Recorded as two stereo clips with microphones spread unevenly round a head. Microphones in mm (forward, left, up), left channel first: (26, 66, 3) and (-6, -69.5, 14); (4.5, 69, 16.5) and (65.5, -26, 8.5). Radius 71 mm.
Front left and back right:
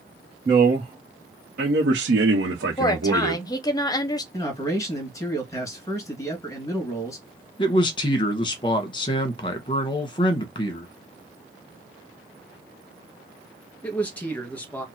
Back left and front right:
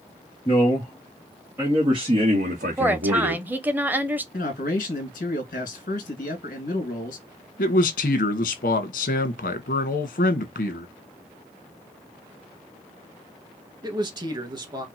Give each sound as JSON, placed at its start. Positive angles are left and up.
{"t": 0.5, "sound": "a man speaking", "azimuth_deg": -170, "distance_m": 1.8}
{"t": 2.8, "sound": "a woman speaking", "azimuth_deg": 15, "distance_m": 0.7}
{"t": 4.3, "sound": "a man speaking", "azimuth_deg": 150, "distance_m": 2.0}
{"t": 7.6, "sound": "a man speaking", "azimuth_deg": 140, "distance_m": 1.3}
{"t": 13.8, "sound": "a man speaking", "azimuth_deg": -5, "distance_m": 1.6}